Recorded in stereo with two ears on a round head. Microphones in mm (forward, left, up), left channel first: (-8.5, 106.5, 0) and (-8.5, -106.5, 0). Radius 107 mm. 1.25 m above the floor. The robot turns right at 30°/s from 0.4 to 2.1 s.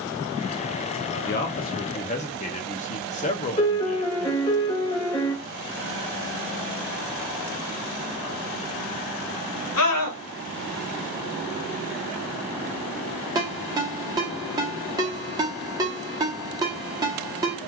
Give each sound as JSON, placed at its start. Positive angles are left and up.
{"t": 1.2, "sound": "a man speaking", "side_deg": 45, "distance_m": 0.5}
{"t": 3.6, "sound": "a piano", "side_deg": 25, "distance_m": 0.6}
{"t": 9.8, "sound": "a scream", "side_deg": 60, "distance_m": 1.0}
{"t": 13.3, "sound": "a ringtone", "side_deg": -15, "distance_m": 0.8}